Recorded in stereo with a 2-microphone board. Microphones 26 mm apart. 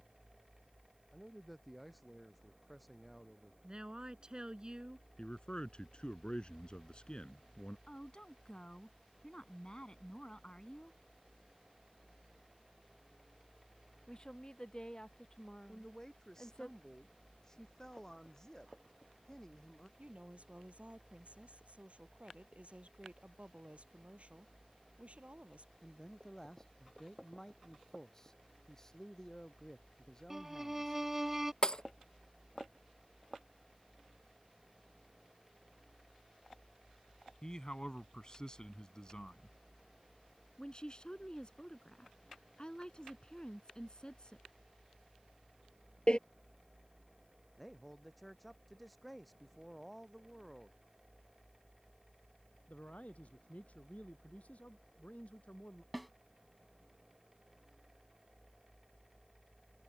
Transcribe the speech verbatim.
I noted that the ice layers were pressing out over... Now I tell you... He referred to two abrasions of the skin. One... Oh, don't go. You're not mad at Nora, are you? We shall meet the day after tomorrow. When the waitress and stumbled, so... she fell on Zip, pinning him up. You know as well as I, Princess, social credit is as great a bubble as commercial. We should all of us... And then at the last, with great might and force, he slew the Earl Grip with his own hands. He, however, persisted in his design. When she showed me his photograph, I liked his appearance and said so. They hold the church up to disgrace before all the world. The varieties which nature really produces are brains which are more...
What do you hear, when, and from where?
1.1 s a man speaking: centre (ahead or behind)
3.6 s a woman speaking: 35° right (ahead or behind)
5.2 s a man speaking: 40° left (ahead or behind)
7.9 s a woman speaking: 40° left (ahead or behind)
14.1 s a woman speaking: 30° left (ahead or behind)
15.7 s a woman speaking: 20° left (ahead or behind)
20.0 s a woman speaking: 60° right (ahead or behind)
25.8 s a man speaking: 20° left (ahead or behind)
30.3 s a violin: 15° right (ahead or behind)
31.6 s breaking glass: 35° left (ahead or behind)
37.4 s a man speaking: 30° left (ahead or behind)
40.6 s a woman speaking: 35° left (ahead or behind)
46.1 s a door slam: 40° left (ahead or behind)
47.6 s a man speaking: 5° left (ahead or behind)
52.7 s a man speaking: 70° left (ahead or behind)
55.9 s a snare drum: centre (ahead or behind)